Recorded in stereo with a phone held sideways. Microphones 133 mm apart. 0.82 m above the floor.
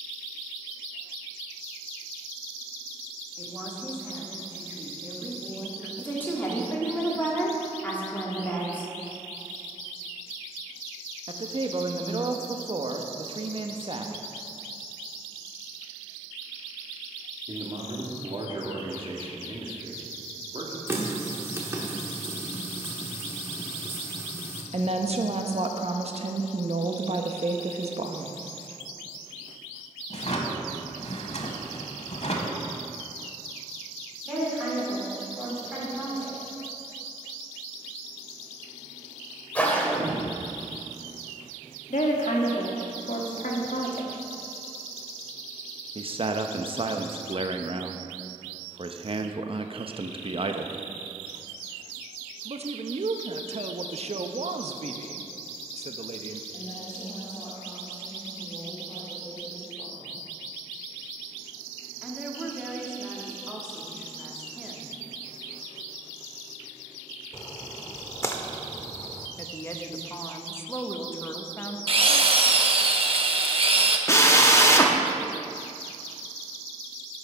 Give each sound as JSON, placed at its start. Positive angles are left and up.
{"t": 3.4, "sound": "a woman speaking", "side_deg": -15, "distance_m": 1.6}
{"t": 6.0, "sound": "a woman speaking", "side_deg": 15, "distance_m": 1.8}
{"t": 11.3, "sound": "a man speaking", "side_deg": -40, "distance_m": 0.7}
{"t": 17.5, "sound": "a man speaking", "side_deg": -40, "distance_m": 1.4}
{"t": 20.9, "sound": "a running tap", "side_deg": -20, "distance_m": 1.2}
{"t": 24.7, "sound": "a woman speaking", "side_deg": -50, "distance_m": 0.7}
{"t": 30.1, "sound": "a drawer", "side_deg": 50, "distance_m": 1.1}
{"t": 34.2, "sound": "a woman speaking", "side_deg": 0, "distance_m": 3.0}
{"t": 39.5, "sound": "a whoosh", "side_deg": 10, "distance_m": 1.1}
{"t": 41.9, "sound": "a woman speaking", "side_deg": 70, "distance_m": 1.1}
{"t": 46.0, "sound": "a man speaking", "side_deg": -45, "distance_m": 0.5}
{"t": 52.5, "sound": "a man speaking", "side_deg": -50, "distance_m": 0.5}
{"t": 56.5, "sound": "a woman speaking", "side_deg": 20, "distance_m": 2.0}
{"t": 62.0, "sound": "a woman speaking", "side_deg": -5, "distance_m": 1.3}
{"t": 67.3, "sound": "a splash", "side_deg": 20, "distance_m": 0.6}
{"t": 69.4, "sound": "a woman speaking", "side_deg": 20, "distance_m": 0.7}
{"t": 71.9, "sound": "a drill", "side_deg": -45, "distance_m": 0.6}
{"t": 74.1, "sound": "a drill", "side_deg": 20, "distance_m": 0.7}